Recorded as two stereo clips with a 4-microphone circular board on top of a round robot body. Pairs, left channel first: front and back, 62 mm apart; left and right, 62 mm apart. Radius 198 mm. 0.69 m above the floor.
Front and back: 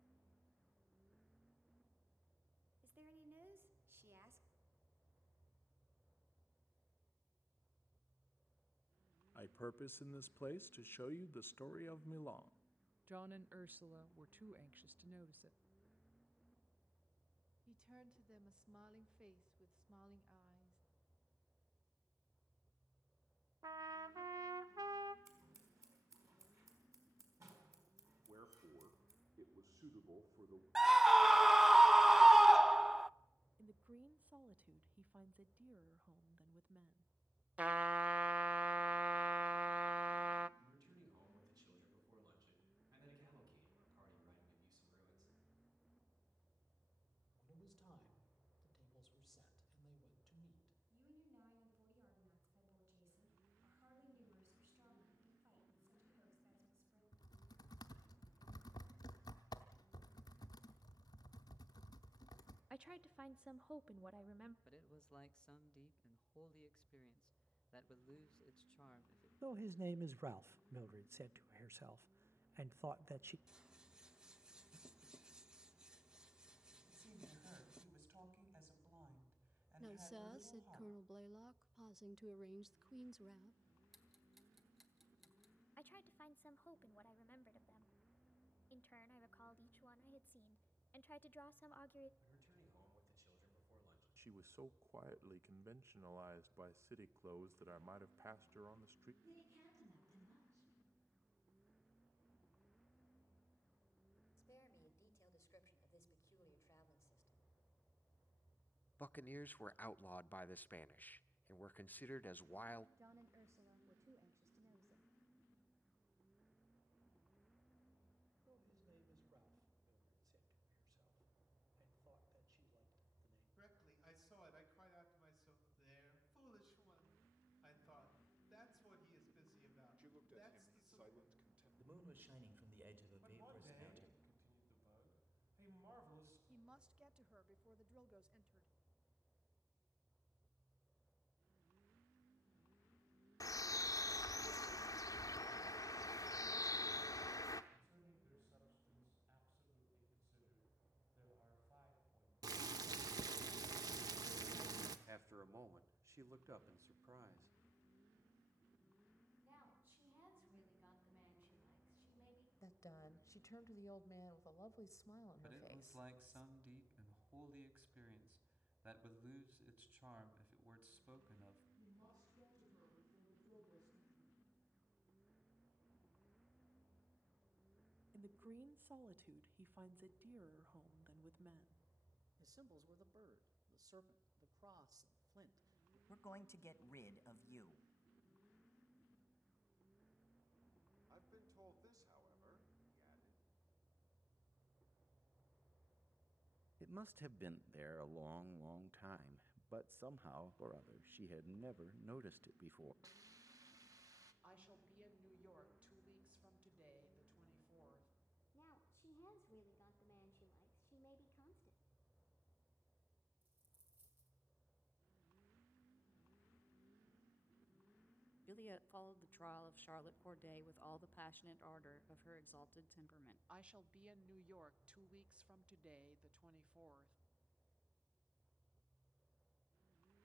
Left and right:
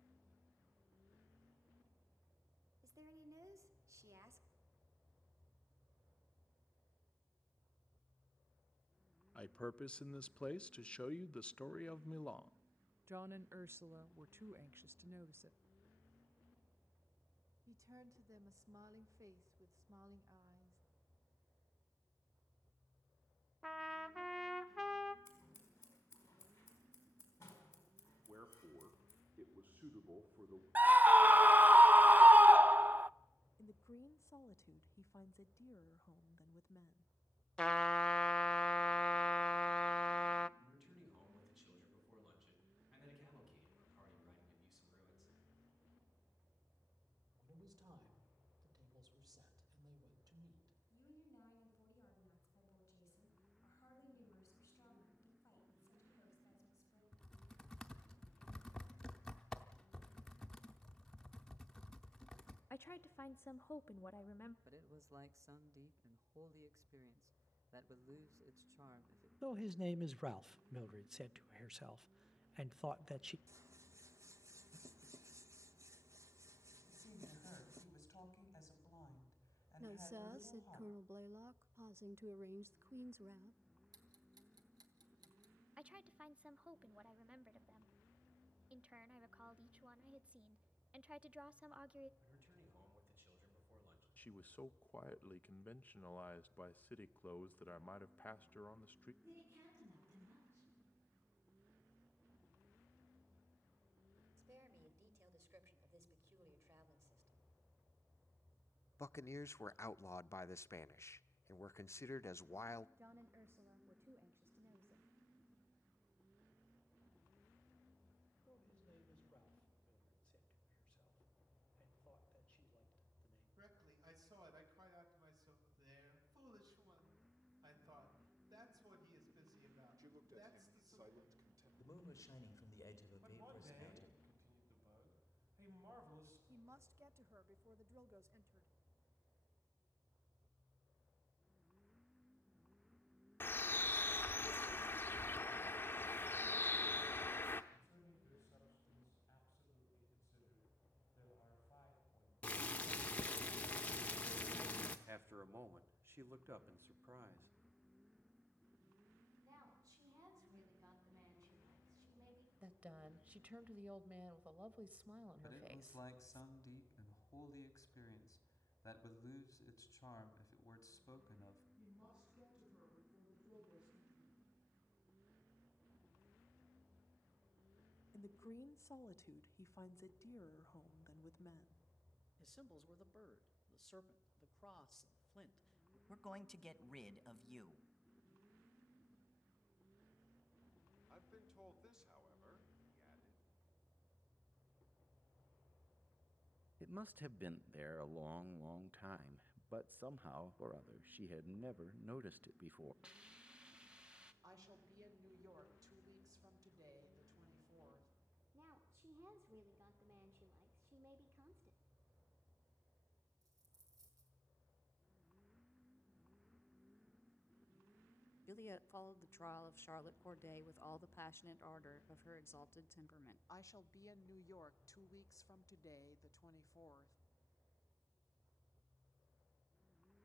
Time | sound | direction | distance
2.8 | a woman speaking | 115° right | 2.5 m
9.3 | a man speaking | 30° left | 0.8 m
13.1 | a woman speaking | 125° right | 0.5 m
17.7 | a woman speaking | 105° right | 1.7 m
23.6 | a trumpet | straight behind | 1.3 m
25.2 | scissors | 140° left | 5 m
28.3 | a man speaking | 150° right | 1.8 m
30.8 | a scream | 100° right | 0.7 m
33.6 | a woman speaking | 120° left | 0.8 m
37.6 | a trumpet | 150° left | 1.0 m
40.6 | a man speaking | 175° right | 9.5 m
47.4 | a man speaking | 85° right | 4.5 m
50.9 | a woman speaking | 140° left | 8.5 m
57.1 | typing on a keyboard | 10° left | 0.6 m
62.7 | a woman speaking | 115° left | 1.0 m
64.7 | a man speaking | 75° right | 1.0 m
69.4 | a man speaking | 170° right | 0.7 m
73.5 | scissors | 105° right | 1.5 m
76.8 | a woman speaking | 130° left | 5 m
79.8 | a woman speaking | 95° right | 0.7 m
83.9 | ticking | 90° right | 1.3 m
85.8 | a woman speaking | 30° right | 1.0 m
92.2 | a man speaking | 145° right | 5.5 m
94.2 | a man speaking | 150° left | 0.7 m
99.2 | a woman speaking | 140° right | 8.5 m
104.4 | a woman speaking | 45° right | 2.5 m
109.0 | a man speaking | 60° left | 0.7 m
113.0 | a woman speaking | 140° right | 1.2 m
118.5 | a man speaking | 160° left | 4.5 m
123.6 | a man speaking | 95° right | 6 m
130.0 | a man speaking | 110° right | 2.5 m
131.8 | a man speaking | 125° left | 2 m
133.2 | a man speaking | 130° right | 5 m
136.5 | a woman speaking | 110° right | 1.5 m
143.4 | a bird | 35° left | 0.5 m
147.7 | a man speaking | 135° left | 6 m
152.4 | boiling | 160° left | 0.7 m
155.1 | a man speaking | 140° right | 1.6 m
159.4 | a woman speaking | 120° right | 8 m
162.6 | a woman speaking | 25° right | 1.6 m
165.4 | a man speaking | 125° left | 3 m
171.8 | a woman speaking | 165° right | 8 m
178.1 | a woman speaking | 125° left | 1.2 m
182.4 | a man speaking | 175° left | 1.5 m
186.1 | a man speaking | 10° left | 1.3 m
191.1 | a man speaking | 170° right | 2.5 m
196.8 | a man speaking | 140° right | 0.6 m
203.0 | a hiss | 160° right | 1.8 m
204.4 | a woman speaking | 110° right | 4 m
208.5 | a woman speaking | 45° right | 1.8 m
213.4 | a dropped coin | 120° right | 4 m
218.5 | a woman speaking | 55° left | 0.8 m
223.5 | a woman speaking | 110° left | 0.9 m